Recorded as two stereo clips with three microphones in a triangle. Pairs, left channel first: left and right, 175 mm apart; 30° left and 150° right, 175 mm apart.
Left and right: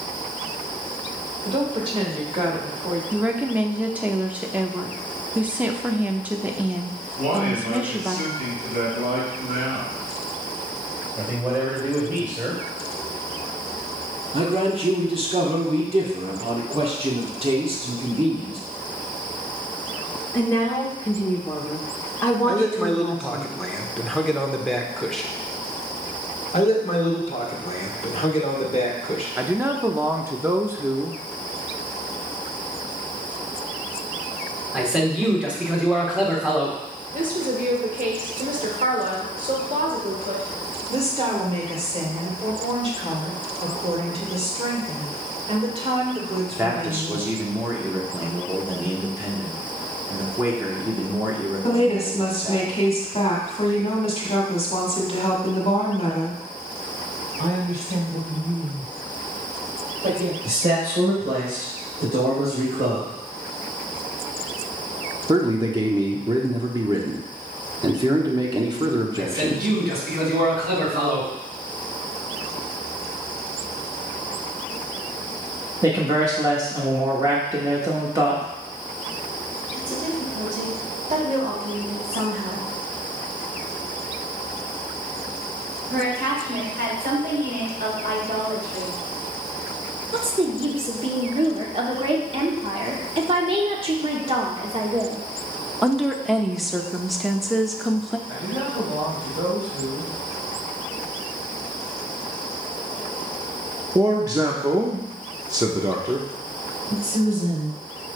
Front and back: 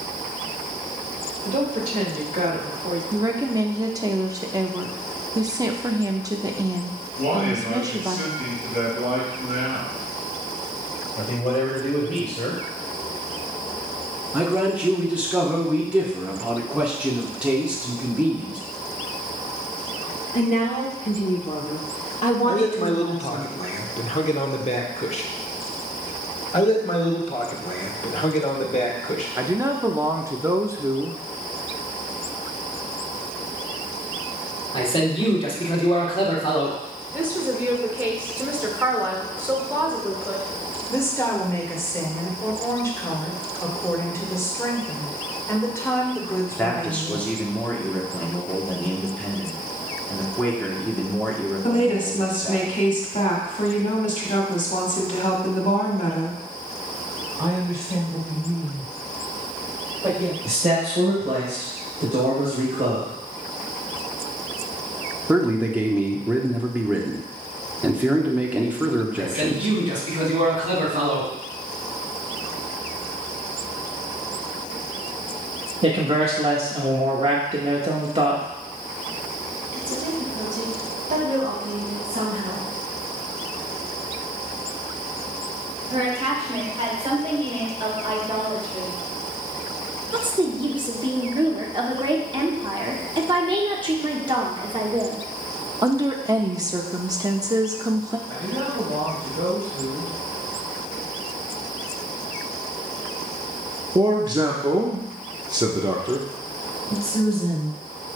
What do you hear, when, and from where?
1.4 s a woman speaking: 140° right, 1.6 m
3.1 s a woman speaking: 155° right, 0.7 m
7.2 s a man speaking: 125° right, 3 m
11.2 s a man speaking: 10° right, 2 m
14.3 s a man speaking: 70° right, 1.5 m
20.3 s a woman speaking: 25° left, 0.9 m
22.5 s a man speaking: 5° left, 0.9 m
26.5 s a man speaking: 55° left, 1.3 m
29.4 s a man speaking: 135° right, 0.6 m
34.7 s a man speaking: 5° right, 1.6 m
37.1 s a woman speaking: 75° right, 1.5 m
40.9 s a woman speaking: 40° right, 1.8 m
46.5 s a man speaking: 35° right, 1.2 m
51.6 s a woman speaking: 50° left, 1.6 m
57.4 s a woman speaking: 80° right, 2 m
60.4 s a man speaking: 110° right, 2 m
65.3 s a man speaking: 80° right, 0.9 m
69.2 s a man speaking: 110° right, 3.5 m
75.8 s a man speaking: 145° right, 1.0 m
79.7 s a woman speaking: 125° right, 2.5 m
85.9 s a woman speaking: 95° right, 2.5 m
90.1 s a woman speaking: 115° right, 1.1 m
95.8 s a woman speaking: straight behind, 0.7 m
98.3 s a man speaking: 120° right, 2.5 m
104.0 s a man speaking: 125° right, 0.7 m
106.9 s a woman speaking: 85° left, 1.9 m